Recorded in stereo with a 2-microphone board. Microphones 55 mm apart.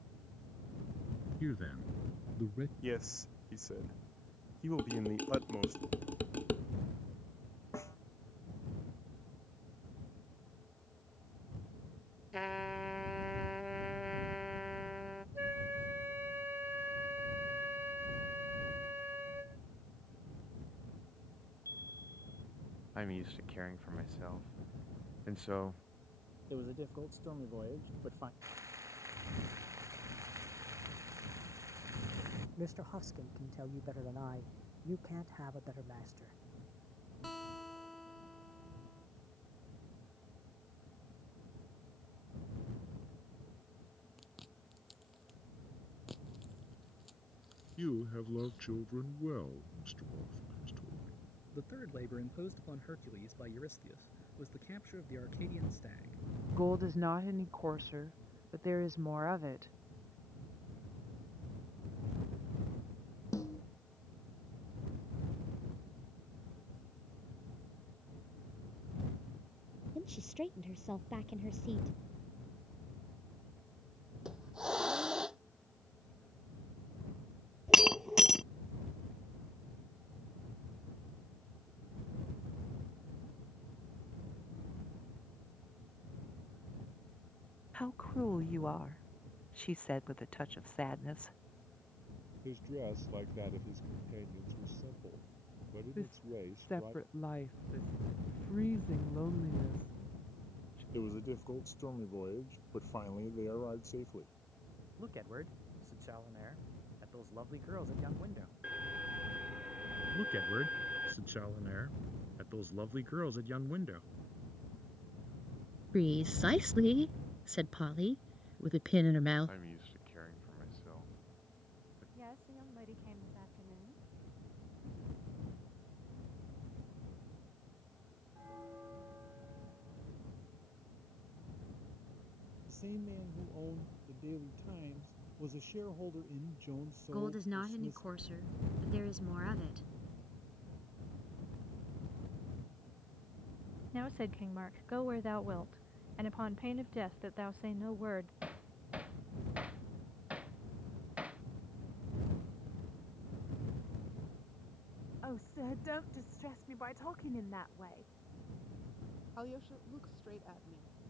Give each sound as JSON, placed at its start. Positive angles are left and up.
{"t": 1.4, "sound": "a man speaking", "side_deg": 25}
{"t": 2.8, "sound": "a man speaking", "side_deg": -5}
{"t": 4.8, "sound": "dishes clattering", "side_deg": 30}
{"t": 7.7, "sound": "a snare drum", "side_deg": 65}
{"t": 12.3, "sound": "a trumpet", "side_deg": -5}
{"t": 15.3, "sound": "a flute", "side_deg": -40}
{"t": 21.6, "sound": "a chime", "side_deg": -60}
{"t": 22.9, "sound": "a man speaking", "side_deg": -10}
{"t": 26.5, "sound": "a man speaking", "side_deg": -55}
{"t": 28.4, "sound": "frying", "side_deg": -70}
{"t": 32.6, "sound": "a man speaking", "side_deg": -70}
{"t": 37.2, "sound": "a guitar", "side_deg": 0}
{"t": 44.2, "sound": "chewing", "side_deg": 0}
{"t": 47.8, "sound": "a man speaking", "side_deg": 15}
{"t": 51.5, "sound": "a man speaking", "side_deg": 50}
{"t": 56.6, "sound": "a woman speaking", "side_deg": -70}
{"t": 63.3, "sound": "a snare drum", "side_deg": 75}
{"t": 70.0, "sound": "a woman speaking", "side_deg": -5}
{"t": 74.2, "sound": "a hiss", "side_deg": -15}
{"t": 77.7, "sound": "breaking glass", "side_deg": -5}
{"t": 87.7, "sound": "a woman speaking", "side_deg": 25}
{"t": 92.4, "sound": "a man speaking", "side_deg": -65}
{"t": 96.0, "sound": "a woman speaking", "side_deg": 35}
{"t": 100.9, "sound": "a man speaking", "side_deg": 70}
{"t": 105.0, "sound": "a man speaking", "side_deg": -75}
{"t": 108.6, "sound": "a violin", "side_deg": -25}
{"t": 110.1, "sound": "a man speaking", "side_deg": -40}
{"t": 115.9, "sound": "a woman speaking", "side_deg": -10}
{"t": 119.5, "sound": "a man speaking", "side_deg": 20}
{"t": 122.2, "sound": "a woman speaking", "side_deg": -35}
{"t": 128.3, "sound": "a bell", "side_deg": -35}
{"t": 132.7, "sound": "a man speaking", "side_deg": -55}
{"t": 137.1, "sound": "a woman speaking", "side_deg": -15}
{"t": 143.9, "sound": "a woman speaking", "side_deg": -25}
{"t": 148.4, "sound": "hammering", "side_deg": -20}
{"t": 155.2, "sound": "a woman speaking", "side_deg": 60}
{"t": 159.4, "sound": "a woman speaking", "side_deg": 5}